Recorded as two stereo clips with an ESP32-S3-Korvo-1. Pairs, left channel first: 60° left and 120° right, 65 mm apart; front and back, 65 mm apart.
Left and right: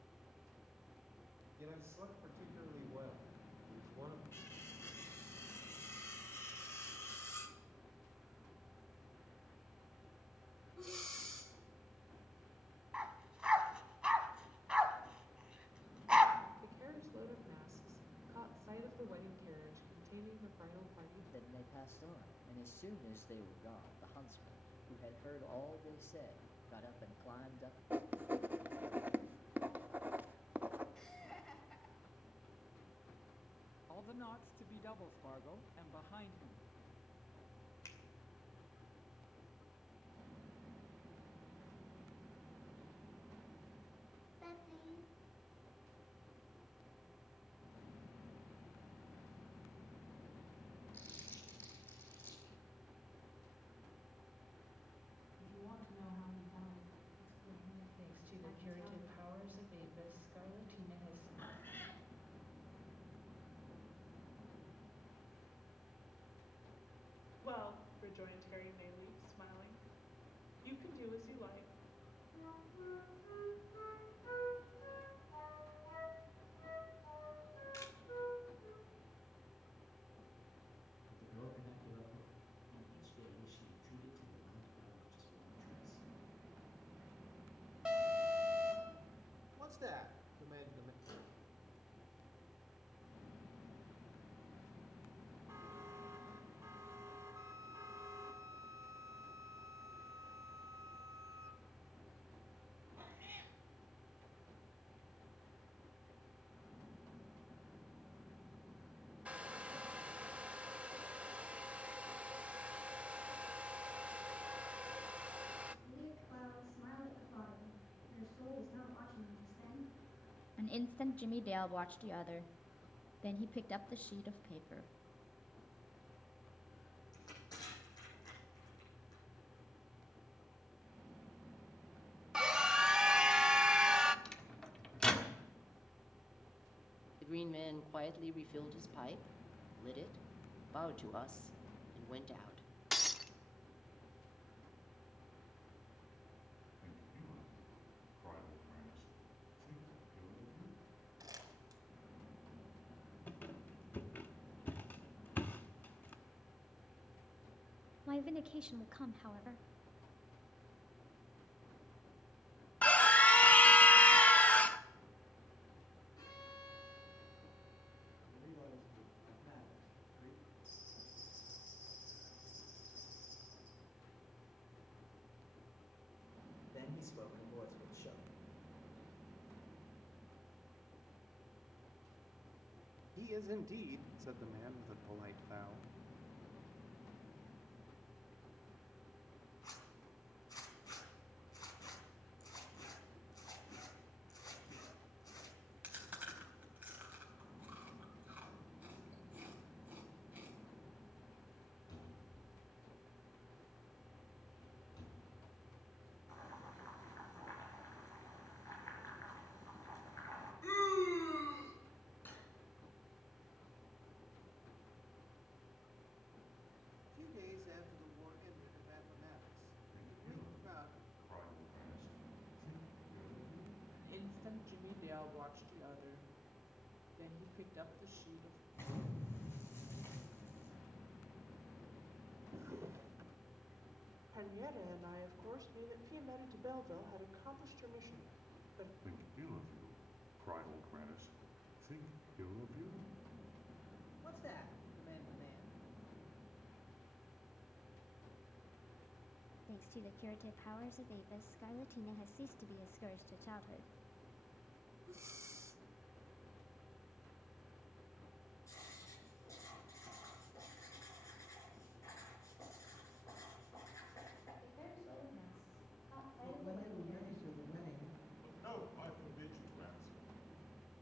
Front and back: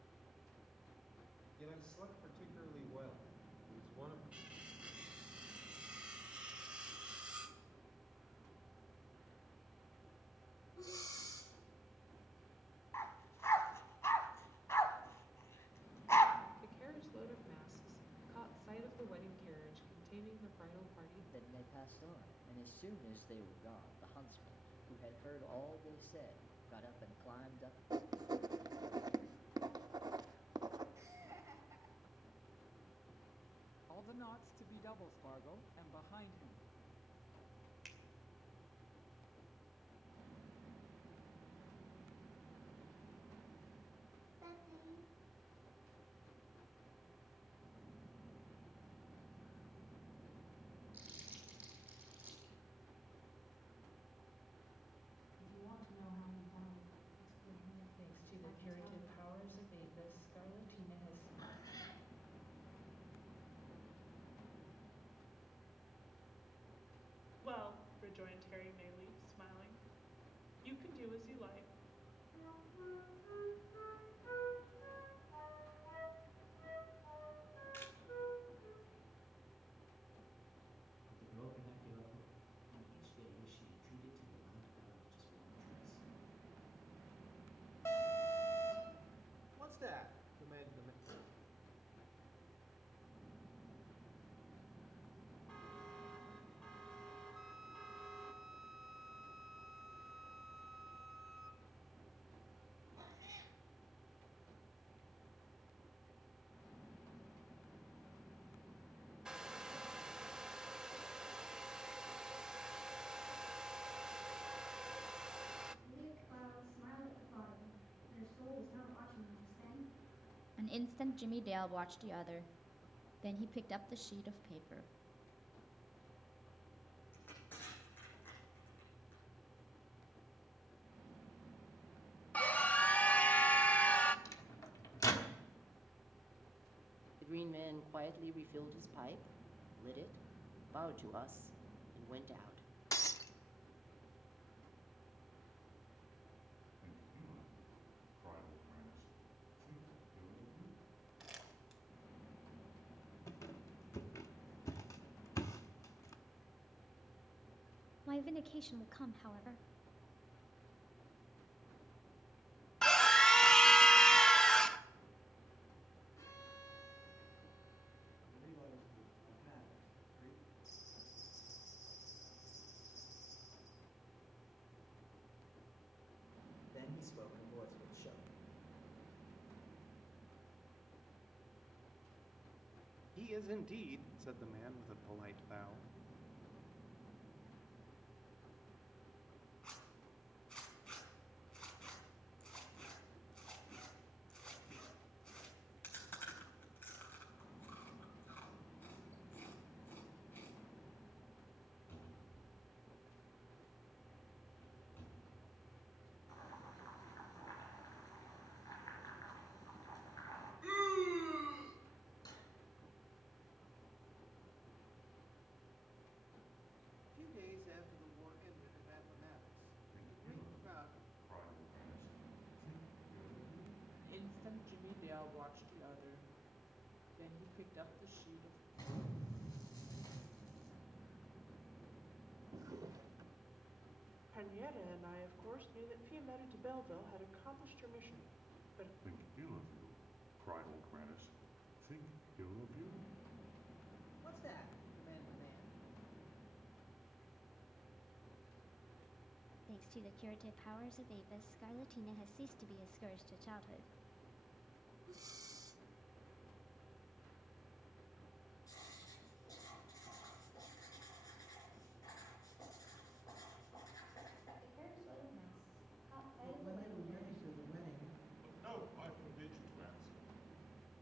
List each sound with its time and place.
1.6 s a man speaking: 70° right, 3 m; by 4.2 s 120° right, 2 m
4.3 s cutlery clinking: 105° left, 2 m
10.8 s breathing: 20° right, 7 m
12.9 s a dog barking: 45° right, 1.6 m
16.6 s a woman speaking: 90° right, 2.5 m
21.3 s a man speaking: 45° left, 0.8 m
27.9 s writing: 175° left, 0.6 m
30.9 s laughter: 140° left, 3 m
33.9 s a man speaking: 15° left, 0.7 m
37.9 s a finger snap: 90° left, 2.5 m
44.4 s a child speaking: 150° left, 1.4 m
50.9 s crumpling: 115° left, 5.5 m
55.4 s a woman speaking: 5° left, 5.5 m
58.0 s a woman speaking: 55° right, 3 m
61.4 s a cat meowing: 5° left, 1.6 m
67.4 s a woman speaking: 90° left, 2.5 m
72.3 s a flute: 50° left, 5 m
77.7 s a camera shutter: 45° left, 1.7 m
81.1 s a man speaking: 80° left, 6 m
87.8 s an alarm: 45° right, 5 m
89.6 s a man speaking: 135° right, 1.8 m
91.0 s a microwave: 40° left, 5.5 m
95.5 s a buzzer: 75° right, 2.0 m
97.3 s a flute: 95° right, 1.0 m
103.0 s a cat meowing: 175° right, 1.2 m
109.2 s a hair dryer: 125° right, 0.6 m
115.8 s a woman speaking: 75° left, 6 m
120.6 s a woman speaking: 100° left, 0.6 m
127.1 s crushing: 60° left, 10 m
132.3 s a scream: 50° right, 0.9 m
134.2 s a microwave: 20° right, 1.5 m
137.2 s a woman speaking: 135° left, 0.9 m
142.9 s breaking glass: 35° right, 0.7 m
146.8 s a man speaking: 125° left, 3 m
151.2 s crumpling: 95° right, 4 m
153.3 s a squeak: 5° left, 0.9 m
158.1 s a woman speaking: 75° right, 0.7 m
162.8 s a scream: 65° left, 0.7 m
166.2 s a violin: 40° left, 5 m
168.3 s a man speaking: 50° left, 5.5 m
170.6 s a bell: 15° right, 5.5 m
176.7 s a man speaking: 30° left, 3 m
183.2 s a man speaking: 105° right, 1.0 m
189.6 s a zipper: 75° left, 4 m
195.8 s chewing: 55° right, 3.5 m
201.9 s a cupboard door: 55° left, 5.5 m
206.3 s boiling: 20° left, 6 m
210.6 s a scream: 105° left, 8 m
212.2 s cutlery clinking: straight ahead, 4 m
217.1 s a man speaking: 130° right, 1.7 m
219.9 s a man speaking: 50° left, 5 m
223.9 s a woman speaking: 150° right, 1.6 m
228.7 s an explosion: 10° left, 4 m
232.5 s a drawer: 160° right, 0.6 m
234.3 s a woman speaking: 120° right, 1.9 m
239.0 s a man speaking: 145° right, 1.6 m
244.2 s a man speaking: 25° left, 1.4 m
249.7 s a woman speaking: 70° left, 0.6 m
255.1 s breathing: 165° right, 0.6 m
258.7 s writing: 20° left, 5 m
264.6 s a woman speaking: 105° left, 4 m
266.4 s a woman speaking: 90° left, 7.5 m
268.4 s a man speaking: 100° left, 3.5 m